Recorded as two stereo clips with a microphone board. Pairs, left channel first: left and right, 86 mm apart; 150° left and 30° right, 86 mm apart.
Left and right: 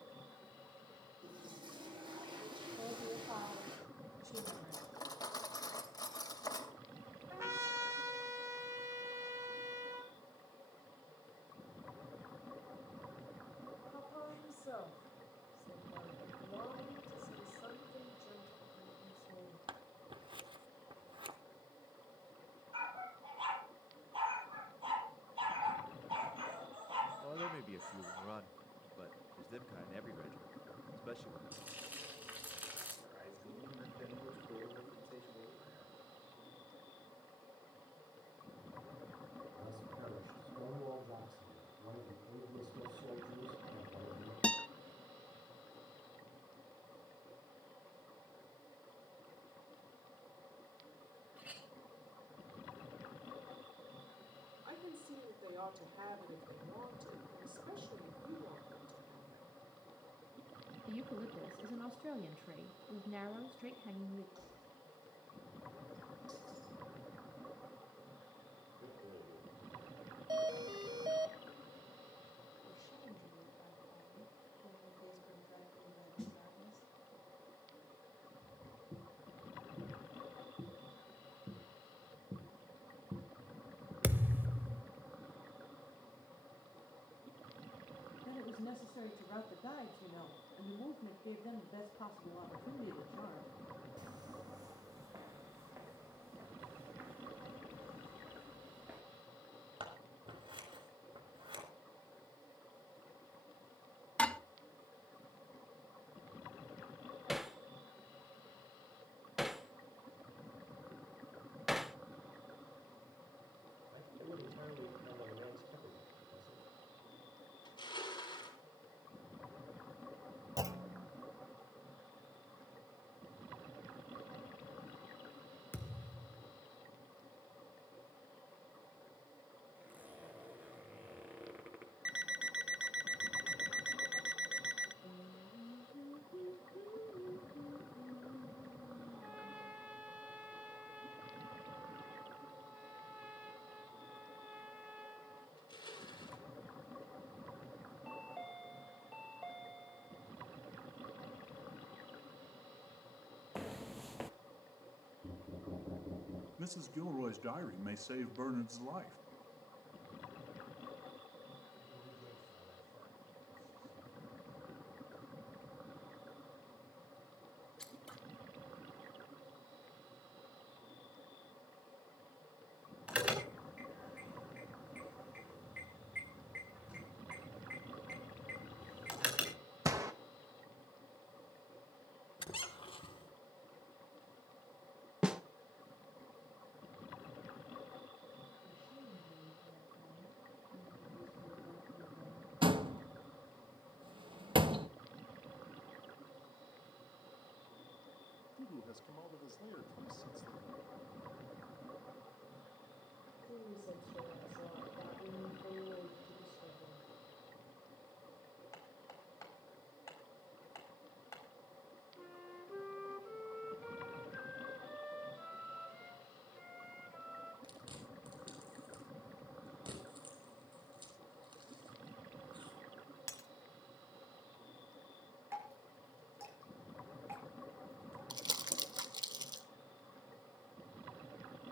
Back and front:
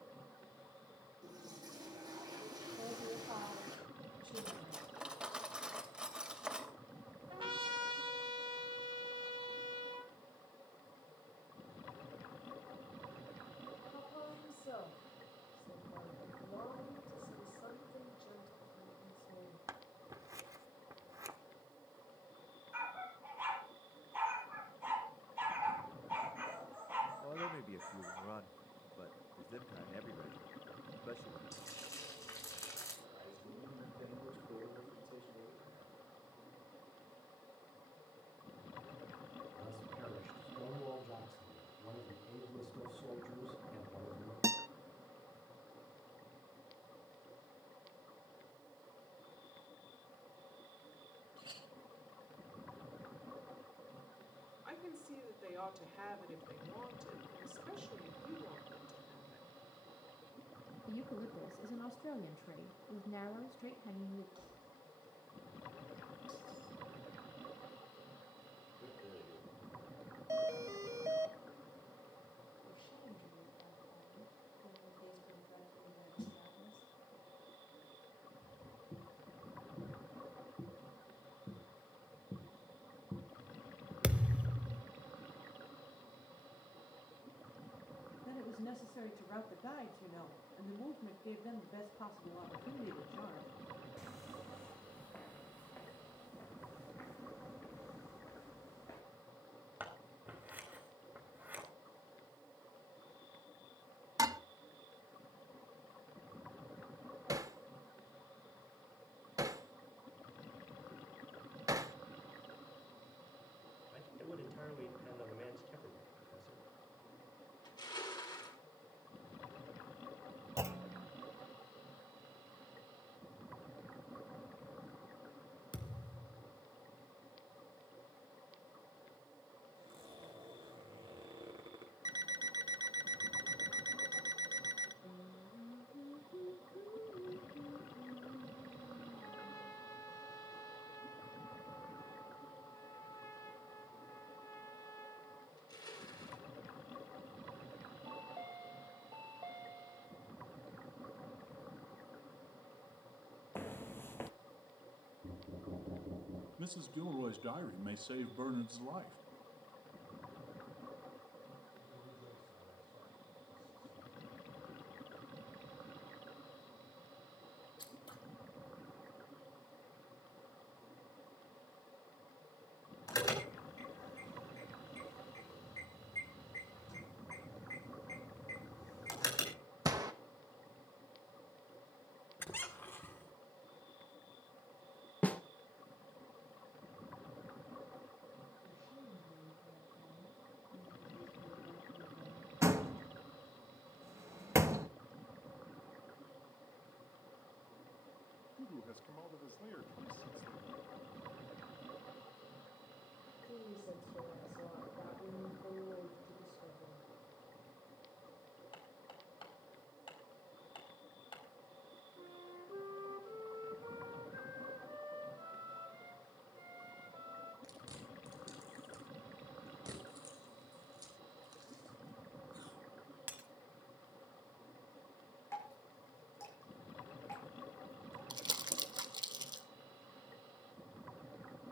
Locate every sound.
1.2 s a toilet flushing: 70° right, 9 m
2.8 s a woman speaking: 40° right, 7 m
4.3 s cutlery clinking: 50° left, 2.5 m
7.3 s a trumpet: 35° right, 3 m
13.9 s a woman speaking: 150° left, 5.5 m
19.7 s scissors: 80° right, 1.0 m
22.7 s a dog barking: 95° right, 9 m
27.2 s a man speaking: 170° left, 0.6 m
31.5 s frying: 160° right, 5 m
33.0 s a man speaking: 25° right, 7.5 m
39.5 s a man speaking: 125° right, 8 m
44.4 s a guitar: 15° left, 0.5 m
51.4 s a clink: 15° right, 3.5 m
54.6 s a woman speaking: 110° right, 3.5 m
60.9 s a woman speaking: 165° right, 1.5 m
64.3 s keys jangling: 50° right, 6 m
68.8 s a rattle: 120° right, 6 m
70.3 s a doorbell: 75° right, 1.0 m
72.7 s a woman speaking: 135° left, 6.5 m
76.2 s a snare drum: 175° left, 10 m
78.4 s footsteps: 160° right, 7 m; by 83.9 s 145° right, 4 m
84.0 s a thud: 85° right, 0.7 m
88.2 s a woman speaking: 115° left, 2 m
94.0 s footsteps: 115° right, 2 m; by 99.0 s 160° right, 8 m
99.8 s scissors: 100° right, 4.5 m
104.2 s dishes clattering: 15° left, 0.7 m
107.3 s hammering: 5° right, 0.7 m
113.9 s a man speaking: 120° right, 4 m
117.7 s crushing: 120° left, 4.5 m
120.6 s a clunk: 70° right, 0.9 m
125.7 s a thud: 155° left, 1.8 m
129.8 s a zipper: 20° right, 3.5 m
132.1 s an alarm clock: 15° right, 0.7 m
135.0 s singing: 115° left, 1.3 m
139.1 s a trumpet: 165° right, 3 m
145.6 s crushing: 115° left, 4 m
148.0 s a chime: straight ahead, 3 m
153.6 s footsteps: straight behind, 1.0 m
155.2 s knocking: 15° right, 7.5 m
156.6 s a man speaking: 40° right, 1.4 m
161.8 s a man speaking: 30° right, 5.5 m
167.8 s scissors: 170° left, 2.5 m
173.1 s an alarm: 165° right, 5.5 m
179.8 s a gunshot: 50° right, 1.1 m
182.4 s a squeak: 85° left, 1.7 m
185.2 s a snare drum: 160° right, 0.9 m
188.7 s a woman speaking: 80° right, 7 m
192.6 s a door slam: 85° right, 0.8 m
198.6 s a man speaking: 80° left, 1.5 m
203.4 s a woman speaking: 105° left, 4.5 m
208.7 s hammering: 140° left, 4.5 m
212.2 s a flute: 10° right, 2.5 m
217.6 s chewing: 70° right, 5.5 m
223.3 s breaking glass: 35° left, 1.9 m
225.5 s dripping: 150° right, 7.5 m
228.3 s crumpling: 60° right, 1.3 m